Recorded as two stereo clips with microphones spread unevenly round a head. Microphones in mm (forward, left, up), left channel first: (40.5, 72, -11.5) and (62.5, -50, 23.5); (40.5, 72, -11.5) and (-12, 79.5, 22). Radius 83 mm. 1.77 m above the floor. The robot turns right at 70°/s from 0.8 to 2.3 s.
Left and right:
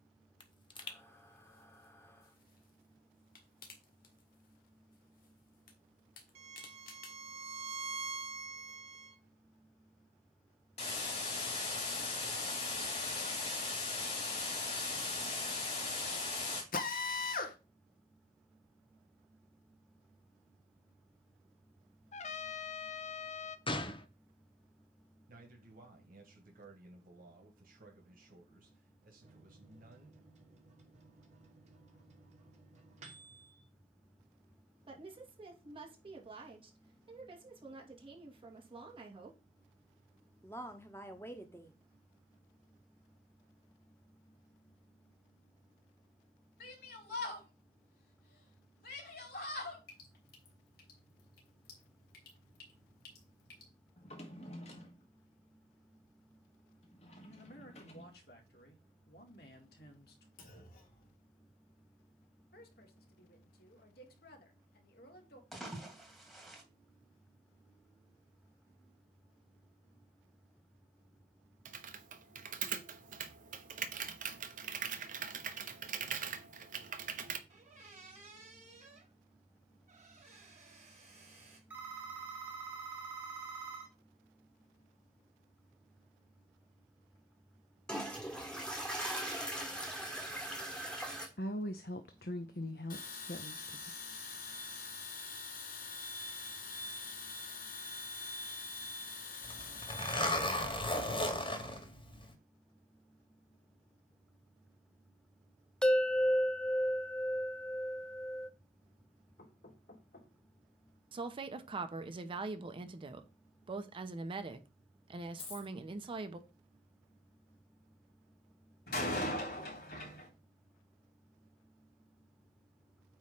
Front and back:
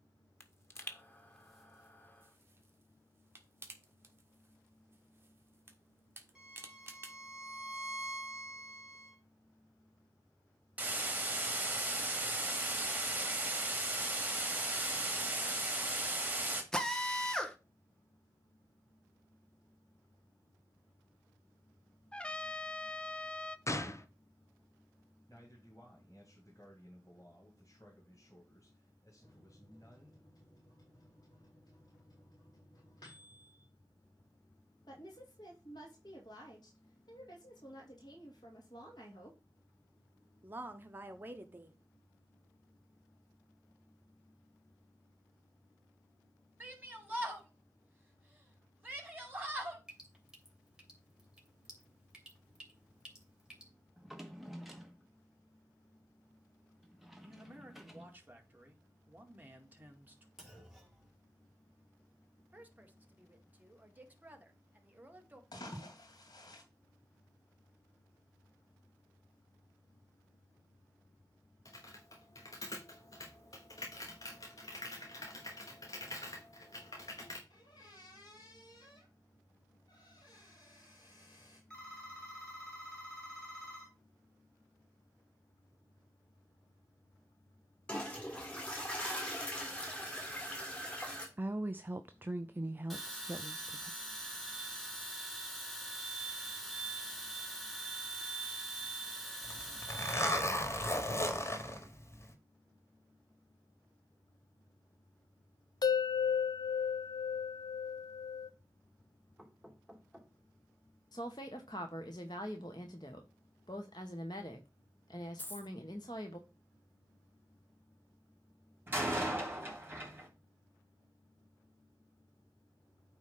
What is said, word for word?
Neither do I, answered the guardian of the law with a shrug of his shoulders, as if it was none. But Missus Smith must be obliged, and your business will not detain you from us long, I hope. Long have I awaited thee. Leave me alone! Leave me alone! In an American watch factory, one man tends to... First persons to be written to are Dick's brother and the Earl of Dorset. I always helped drink any help that was given. Sulfate of copper is a valuable antidote, both as an emetic and as forming an insoluble...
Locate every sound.
0.4 s a pop: 45° left, 1.4 m; by 7.2 s 150° left, 1.4 m
6.3 s a violin: 120° right, 1.0 m
10.8 s a hiss: 160° left, 1.7 m
16.7 s a drill: 85° left, 1.4 m
22.1 s a trumpet: 105° left, 0.5 m
23.7 s a gunshot: 45° left, 0.9 m
25.3 s a man speaking: 80° right, 2.0 m
29.2 s a microwave: 55° right, 2.5 m
34.9 s a woman speaking: 40° right, 2.5 m
40.4 s a woman speaking: 175° right, 0.8 m
46.6 s a shout: 120° left, 4 m
49.9 s dripping: 120° left, 3 m
54.0 s a drawer: 145° left, 1.1 m
57.2 s a man speaking: 130° left, 2 m
60.4 s a clunk: 95° left, 3 m
62.5 s a woman speaking: 115° left, 1.8 m
65.5 s a splash: 10° right, 2 m
71.7 s typing on a keyboard: 65° right, 1.1 m
77.5 s a squeak: 55° right, 4.5 m
81.7 s a phone ringing: 125° right, 1.1 m
87.9 s a toilet flushing: 145° right, 1.5 m
91.4 s a woman speaking: 120° left, 0.6 m
92.9 s a bell: 90° left, 3.5 m
99.4 s a zipper: 45° left, 2.0 m
105.8 s a bell: 5° left, 0.6 m
109.4 s knocking: 100° left, 3 m
111.1 s a woman speaking: 65° right, 0.9 m
115.4 s a dropped coin: 90° left, 1.8 m
118.9 s a door slam: 135° left, 3.5 m